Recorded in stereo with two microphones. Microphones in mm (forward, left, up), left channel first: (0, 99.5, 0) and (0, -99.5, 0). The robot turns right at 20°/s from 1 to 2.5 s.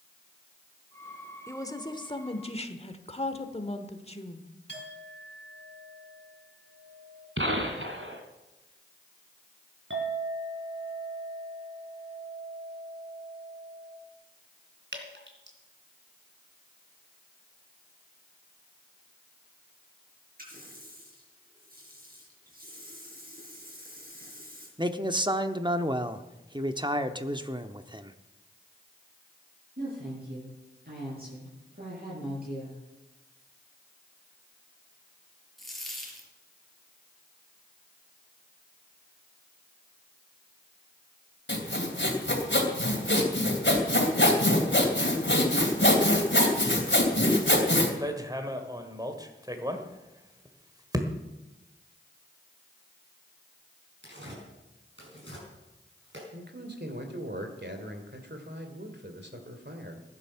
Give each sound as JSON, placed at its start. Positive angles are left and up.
{"t": 1.5, "sound": "a woman speaking", "side_deg": 15, "distance_m": 1.2}
{"t": 4.7, "sound": "a clink", "side_deg": 60, "distance_m": 4.5}
{"t": 7.4, "sound": "a gunshot", "side_deg": -80, "distance_m": 2.0}
{"t": 9.9, "sound": "a clink", "side_deg": -85, "distance_m": 4.0}
{"t": 14.9, "sound": "dripping", "side_deg": -65, "distance_m": 3.0}
{"t": 20.4, "sound": "a running tap", "side_deg": -45, "distance_m": 5.5}
{"t": 24.8, "sound": "a man speaking", "side_deg": -25, "distance_m": 0.8}
{"t": 29.8, "sound": "a woman speaking", "side_deg": -50, "distance_m": 8.0}
{"t": 35.6, "sound": "a dropped coin", "side_deg": 0, "distance_m": 4.0}
{"t": 41.5, "sound": "sawing", "side_deg": 65, "distance_m": 3.0}
{"t": 48.0, "sound": "hammering", "side_deg": -20, "distance_m": 1.5}
{"t": 54.0, "sound": "tearing paper", "side_deg": -65, "distance_m": 5.5}
{"t": 56.3, "sound": "a man speaking", "side_deg": -60, "distance_m": 2.5}